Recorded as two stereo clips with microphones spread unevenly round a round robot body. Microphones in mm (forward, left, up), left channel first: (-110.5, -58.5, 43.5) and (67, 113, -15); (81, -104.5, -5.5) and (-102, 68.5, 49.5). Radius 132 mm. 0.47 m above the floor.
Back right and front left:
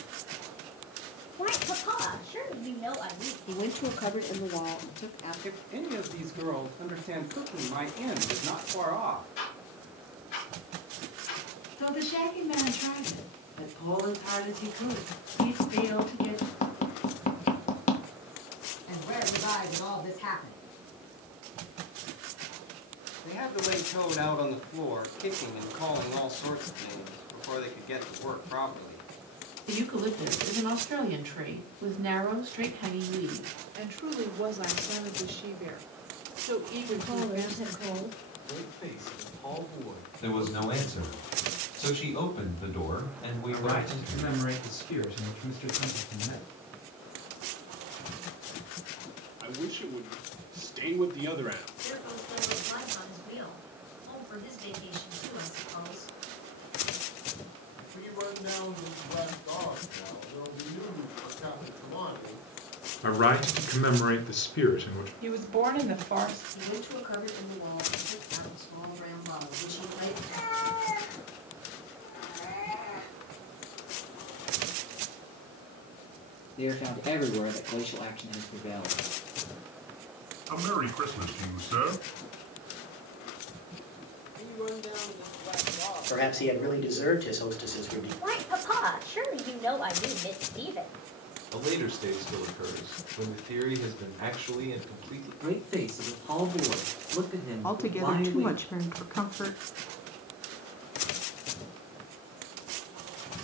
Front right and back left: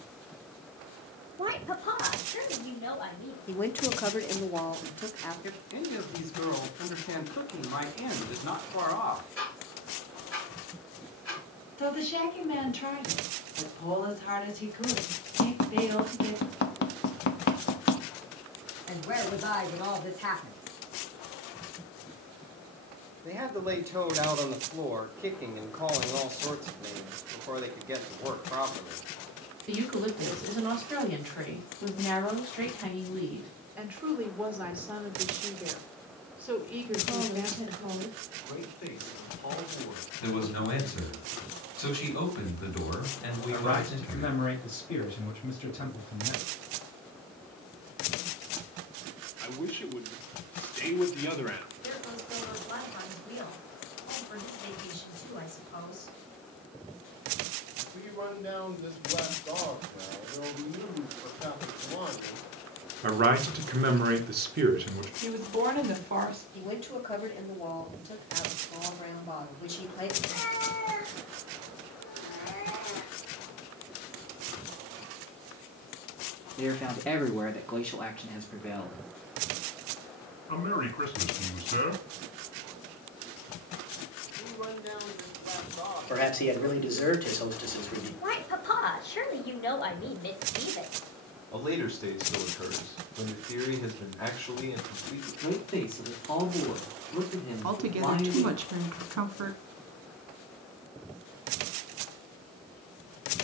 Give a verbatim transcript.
Why, Papa? Shouldn't you know I read? He went to a cupboard in the wall and took out... If any of these girls understand cooking, my end is not far off. So the Shaggy Man tried it. As Paul and hard as he could, he failed to get... And where was I when all this happened? They had the late Toad out on the floor, kicking and calling all sorts of things before they could get to work properly. The eucalyptus is an Australian tree with narrow, straight-hanging leaves. And truly was I son of the she-bear, so eager to advance and cold. Great face of Paul Ward. There was no answer, so she opened the door, and we arrived to commemorate the spirit in which Mister Pendleton met. I wish it would stay with the other animals. There goes the Lord Life on his wheel. Home for his vacation too, I suppose. We run down this black dog now. There'll be news what's happened tomorrow. I write to commemorate the spirit in which he was born in the forest. He went to a cupboard in the wall and took out a small brown bottle, which he placed. They are found everywhere that glacial action has prevailed. A Merry Christmas to you, sir. We run down this black dog. Perhaps he had really deserved his hostess's rebuke. Why, Papa, surely you know I do admit Stephen. A later stage still occurs, when the theory has been actually and completely... The great face of the Paul Ward looked at him... Altogether too much room for comfort.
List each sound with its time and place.
1.4 s a woman speaking: straight behind, 0.7 m; by 3.4 s 45° right, 2.5 m
3.5 s a woman speaking: 75° right, 0.7 m
5.4 s a man speaking: 15° right, 1.9 m
9.4 s ticking: 125° right, 5 m
11.8 s a woman speaking: 100° right, 5.5 m
15.4 s tapping: 65° right, 0.8 m
18.9 s a woman speaking: 120° right, 5 m
23.2 s a man speaking: 140° right, 1.7 m
29.7 s a woman speaking: 40° left, 3 m
33.8 s a woman speaking: 45° left, 1.4 m
36.9 s a woman speaking: 60° left, 1.4 m
38.5 s a man speaking: 55° right, 3 m
40.2 s a man speaking: 65° right, 3.5 m
43.5 s a man speaking: 100° right, 5 m
49.4 s a man speaking: 10° left, 1.1 m
51.8 s a woman speaking: 90° right, 5 m
57.8 s a man speaking: 120° right, 2.5 m
63.0 s a man speaking: 175° right, 1.2 m
65.2 s a woman speaking: 80° left, 1.3 m
66.5 s a woman speaking: 110° right, 5.5 m
70.2 s a cat meowing: 90° right, 3 m
76.6 s a man speaking: 75° right, 1.0 m
80.5 s a man speaking: 20° left, 5.5 m
84.3 s a man speaking: 60° right, 2 m
86.1 s a man speaking: 85° right, 2 m
88.2 s a woman speaking: 25° right, 1.7 m
91.5 s a man speaking: 35° left, 3.5 m
95.4 s a man speaking: 10° right, 1.7 m
97.6 s a woman speaking: 130° left, 1.0 m